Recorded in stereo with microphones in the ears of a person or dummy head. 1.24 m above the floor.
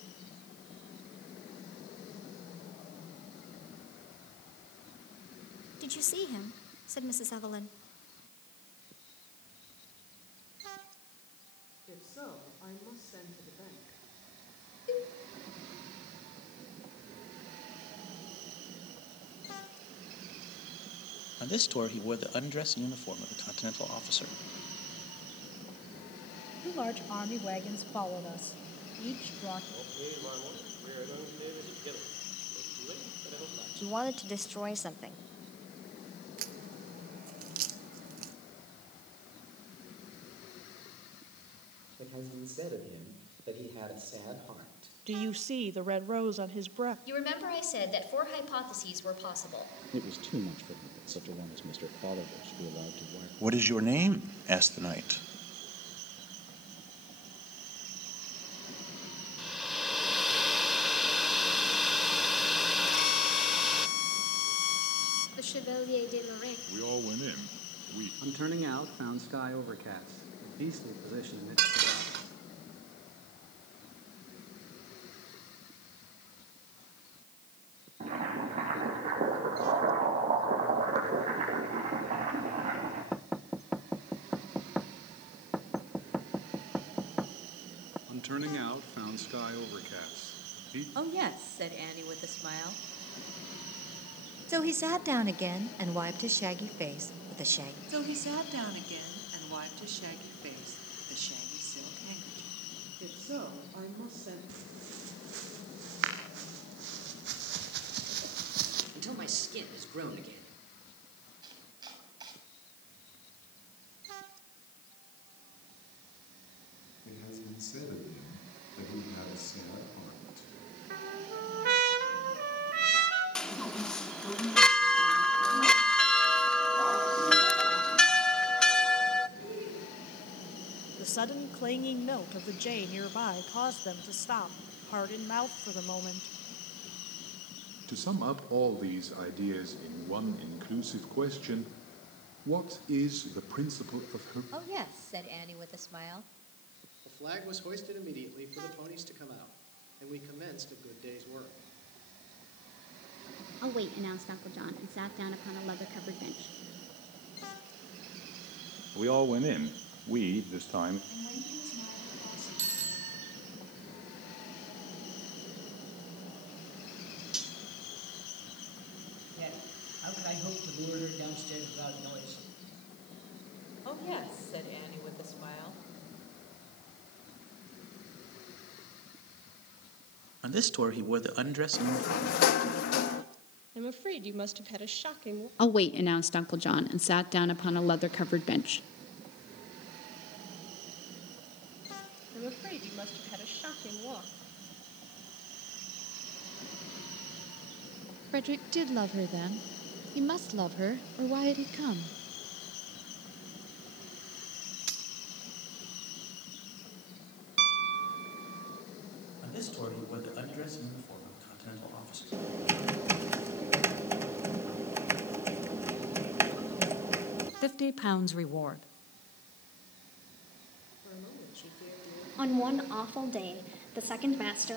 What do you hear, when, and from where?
5.8 s a woman speaking: 65° left (ahead or behind), 1.3 m
11.9 s a woman speaking: 25° left (ahead or behind), 4 m
14.9 s a cowbell: 50° left (ahead or behind), 6.5 m
21.4 s a man speaking: 30° left (ahead or behind), 1.2 m
26.6 s a woman speaking: 5° left (ahead or behind), 1.6 m
29.7 s a man speaking: 25° right (ahead or behind), 4.5 m
33.8 s a woman speaking: 5° left (ahead or behind), 0.8 m
36.4 s a crack: 45° right (ahead or behind), 1.2 m
42.0 s a man speaking: 25° right (ahead or behind), 6 m
45.1 s a woman speaking: 35° right (ahead or behind), 1.0 m
47.1 s a woman speaking: 55° left (ahead or behind), 5 m
49.9 s a man speaking: 40° right (ahead or behind), 1.0 m
53.4 s a man speaking: 20° right (ahead or behind), 1.1 m
59.4 s a hair dryer: 5° right (ahead or behind), 2.5 m
62.9 s a violin: 65° left (ahead or behind), 1.9 m
65.4 s a woman speaking: 80° left, 2.5 m
66.7 s a man speaking: 85° right, 0.7 m
68.2 s a man speaking: 65° right (ahead or behind), 1.5 m
71.6 s dishes clattering: 55° right (ahead or behind), 3 m
78.0 s boiling: 35° right (ahead or behind), 7.5 m
83.1 s knocking: centre (ahead or behind), 0.7 m
88.1 s a man speaking: 70° right (ahead or behind), 1.9 m
91.0 s a woman speaking: 50° right (ahead or behind), 1.8 m
94.5 s a woman speaking: 20° right (ahead or behind), 1.3 m
97.9 s a woman speaking: 80° right, 3.5 m
103.0 s a woman speaking: 45° right (ahead or behind), 3 m
104.5 s footsteps: 75° right (ahead or behind), 5.5 m; by 108.8 s 55° right (ahead or behind), 3 m
109.0 s a man speaking: 70° right (ahead or behind), 4.5 m
111.4 s chopping: 30° right (ahead or behind), 8 m
117.0 s a man speaking: 65° left (ahead or behind), 8.5 m
120.9 s a trumpet: 50° right (ahead or behind), 4.5 m
123.3 s a chime: 10° left (ahead or behind), 1.3 m
129.4 s laughter: 85° right, 7.5 m
131.0 s a woman speaking: 55° left (ahead or behind), 1.1 m
137.9 s a man speaking: 85° right, 1.5 m
144.5 s a woman speaking: 25° right (ahead or behind), 1.5 m
147.1 s a man speaking: 75° right (ahead or behind), 4.5 m
153.6 s a woman speaking: 60° right (ahead or behind), 0.9 m
158.9 s a man speaking: 45° right (ahead or behind), 1.0 m
161.1 s a woman speaking: 45° left (ahead or behind), 9 m
162.6 s a bicycle bell: 30° right (ahead or behind), 3.5 m
167.3 s cutlery clinking: 5° right (ahead or behind), 2.5 m
169.4 s a man speaking: 60° right (ahead or behind), 7.5 m
173.8 s a woman speaking: 40° left (ahead or behind), 5 m
180.4 s a man speaking: 85° right, 1.5 m
181.7 s a sliding door: 65° left (ahead or behind), 1.3 m
183.8 s a woman speaking: 40° right (ahead or behind), 1.4 m
185.6 s a woman speaking: 30° left (ahead or behind), 0.6 m
192.3 s a woman speaking: 15° right (ahead or behind), 2.5 m
198.3 s a woman speaking: 60° right (ahead or behind), 0.6 m
204.9 s a dropped coin: 60° right (ahead or behind), 1.1 m
207.6 s a piano: 55° right (ahead or behind), 0.5 m
209.4 s a man speaking: 55° left (ahead or behind), 8.5 m
212.3 s typing on a keyboard: 20° right (ahead or behind), 1.1 m
217.6 s a woman speaking: 80° left, 0.8 m
221.0 s a woman speaking: 85° left, 5 m
222.4 s a woman speaking: 15° right (ahead or behind), 2.5 m